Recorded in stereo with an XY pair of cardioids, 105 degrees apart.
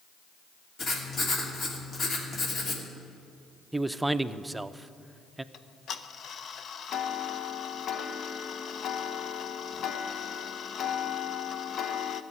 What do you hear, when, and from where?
0.8 s writing: 50° left, 3 m
3.7 s a man speaking: 10° right, 0.6 m
5.5 s ticking: 55° left, 0.8 m